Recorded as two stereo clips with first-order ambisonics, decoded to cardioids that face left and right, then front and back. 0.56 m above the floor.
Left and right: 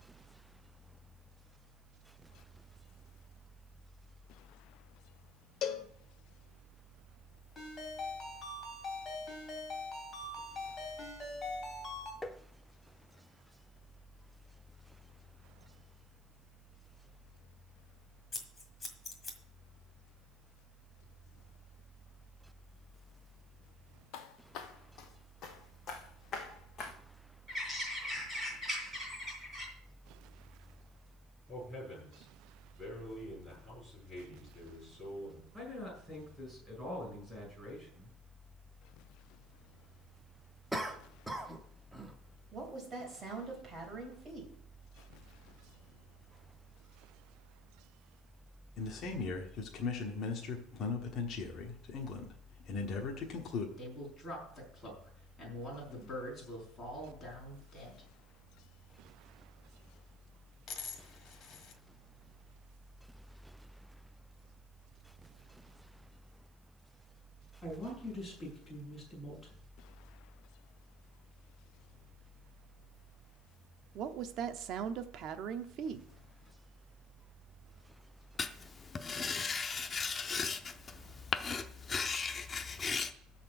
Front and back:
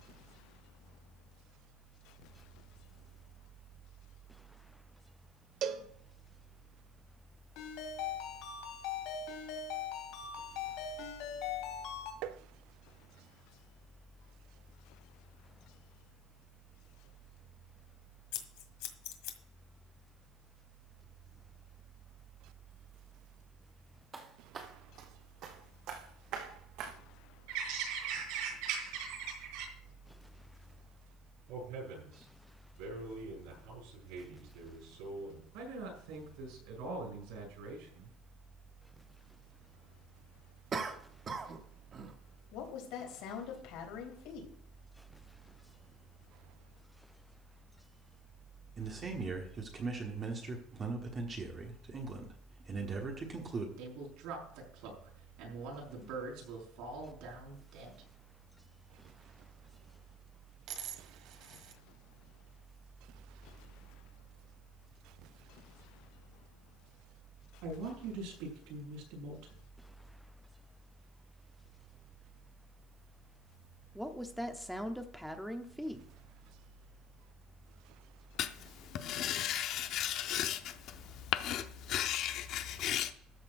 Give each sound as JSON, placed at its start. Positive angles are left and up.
{"t": 5.6, "sound": "a cowbell", "azimuth_deg": 135, "distance_m": 1.1}
{"t": 7.5, "sound": "a ringtone", "azimuth_deg": 20, "distance_m": 2.5}
{"t": 12.2, "sound": "tapping", "azimuth_deg": 170, "distance_m": 0.6}
{"t": 18.3, "sound": "scissors", "azimuth_deg": 20, "distance_m": 1.6}
{"t": 24.1, "sound": "footsteps", "azimuth_deg": 105, "distance_m": 1.1}
{"t": 27.5, "sound": "a bird", "azimuth_deg": -175, "distance_m": 5.5}
{"t": 31.5, "sound": "a man speaking", "azimuth_deg": -175, "distance_m": 7.0}
{"t": 35.5, "sound": "a man speaking", "azimuth_deg": -175, "distance_m": 6.0}
{"t": 40.7, "sound": "a cough", "azimuth_deg": 180, "distance_m": 1.0}
{"t": 42.5, "sound": "a woman speaking", "azimuth_deg": -15, "distance_m": 3.5}
{"t": 48.8, "sound": "a man speaking", "azimuth_deg": 125, "distance_m": 1.3}
{"t": 53.8, "sound": "a man speaking", "azimuth_deg": 160, "distance_m": 5.0}
{"t": 60.7, "sound": "a dropped coin", "azimuth_deg": 140, "distance_m": 1.4}
{"t": 67.6, "sound": "a man speaking", "azimuth_deg": 170, "distance_m": 6.5}
{"t": 74.0, "sound": "a woman speaking", "azimuth_deg": -90, "distance_m": 0.8}
{"t": 78.4, "sound": "writing", "azimuth_deg": 30, "distance_m": 0.6}